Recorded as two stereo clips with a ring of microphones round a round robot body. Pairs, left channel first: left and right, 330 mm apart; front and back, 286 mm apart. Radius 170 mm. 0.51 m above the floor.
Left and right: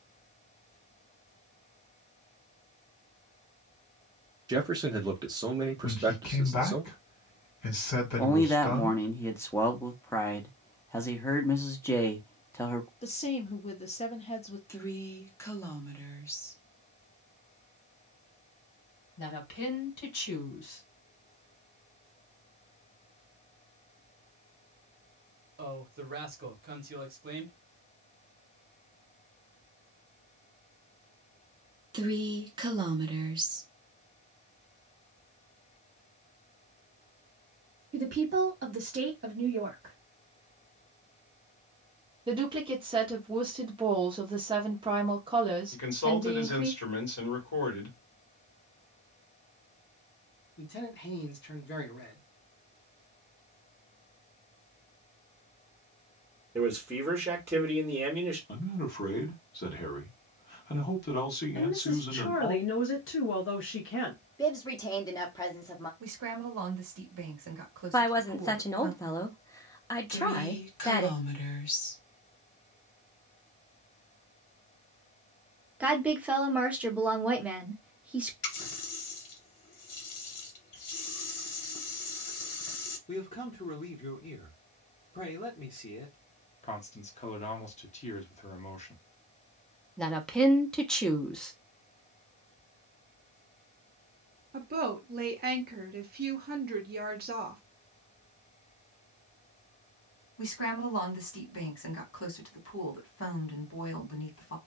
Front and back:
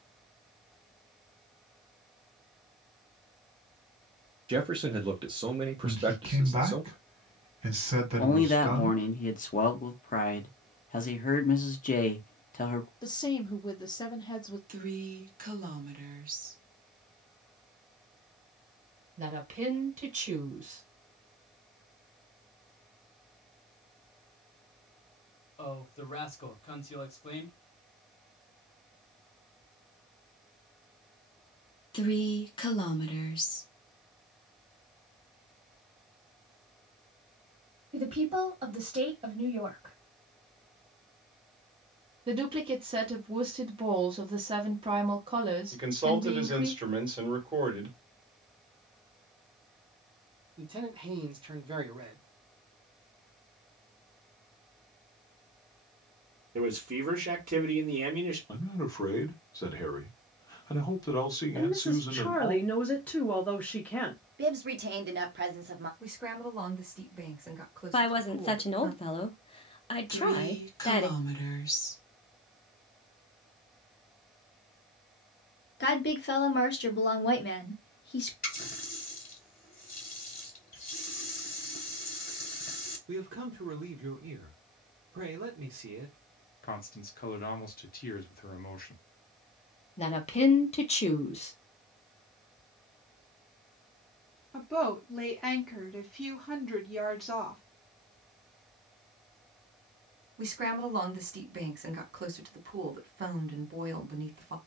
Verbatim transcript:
Jefferson had looked at so many prospectuses. When he came back so... and said that Only that done. morning he had swelled with pride as he heard Missus J tell her, "The same who with the seven heads with three kilometers. Not a pin to choose." "Oh, the rascal," Conseil exclaimed. Three kilometers. To the people of the state of New York. The duplicate set of worsted balls of the seven primal colors. He consulted his instruments and recorded. Lieutenant Haynes turned very red. There was feverish activity in the ammunition. "I'm not afraid," said Harry. "And I hope that I'll see Aunt Susan and Charlie knows it too, although she can't." Bibbs retained enough presence of mind. We scrambled along the steep banks and got close. If I wasn't such an old fellow, I'd try. That kilometers. That big fella marster belong white man. He's. "We have come to relieve your ear. Pray, let me see it." Constance colored almost to tears with her emotion. "Not a pin to choose." A boat lay anchored a few hundred yards off. We scrambled along the steep banks and got closer to the pool that foamed and boiled beneath the fog.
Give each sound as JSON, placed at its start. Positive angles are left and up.
{"t": 4.5, "sound": "a man speaking", "azimuth_deg": -145, "distance_m": 0.7}
{"t": 5.8, "sound": "a man speaking", "azimuth_deg": 115, "distance_m": 1.9}
{"t": 8.2, "sound": "a man speaking", "azimuth_deg": 15, "distance_m": 0.7}
{"t": 13.0, "sound": "a woman speaking", "azimuth_deg": 50, "distance_m": 0.7}
{"t": 14.7, "sound": "a woman speaking", "azimuth_deg": 165, "distance_m": 0.9}
{"t": 19.2, "sound": "a woman speaking", "azimuth_deg": 115, "distance_m": 1.7}
{"t": 25.6, "sound": "a man speaking", "azimuth_deg": -55, "distance_m": 1.4}
{"t": 31.9, "sound": "a woman speaking", "azimuth_deg": -40, "distance_m": 0.7}
{"t": 37.9, "sound": "a woman speaking", "azimuth_deg": -125, "distance_m": 1.4}
{"t": 42.3, "sound": "a woman speaking", "azimuth_deg": -140, "distance_m": 0.9}
{"t": 45.7, "sound": "a man speaking", "azimuth_deg": 110, "distance_m": 1.8}
{"t": 50.6, "sound": "a man speaking", "azimuth_deg": 120, "distance_m": 1.2}
{"t": 56.5, "sound": "a man speaking", "azimuth_deg": -165, "distance_m": 1.4}
{"t": 58.5, "sound": "a man speaking", "azimuth_deg": 65, "distance_m": 1.3}
{"t": 61.5, "sound": "a woman speaking", "azimuth_deg": 80, "distance_m": 0.7}
{"t": 64.4, "sound": "a woman speaking", "azimuth_deg": 165, "distance_m": 1.0}
{"t": 66.0, "sound": "a woman speaking", "azimuth_deg": -95, "distance_m": 0.9}
{"t": 67.9, "sound": "a woman speaking", "azimuth_deg": 25, "distance_m": 0.6}
{"t": 70.1, "sound": "a woman speaking", "azimuth_deg": 75, "distance_m": 1.7}
{"t": 75.8, "sound": "a woman speaking", "azimuth_deg": -5, "distance_m": 0.9}
{"t": 78.4, "sound": "a running tap", "azimuth_deg": 60, "distance_m": 1.5}
{"t": 83.1, "sound": "a man speaking", "azimuth_deg": 150, "distance_m": 1.0}
{"t": 86.6, "sound": "a man speaking", "azimuth_deg": 35, "distance_m": 0.8}
{"t": 90.0, "sound": "a woman speaking", "azimuth_deg": 5, "distance_m": 0.7}
{"t": 94.5, "sound": "a woman speaking", "azimuth_deg": -90, "distance_m": 0.9}
{"t": 100.4, "sound": "a woman speaking", "azimuth_deg": 130, "distance_m": 1.5}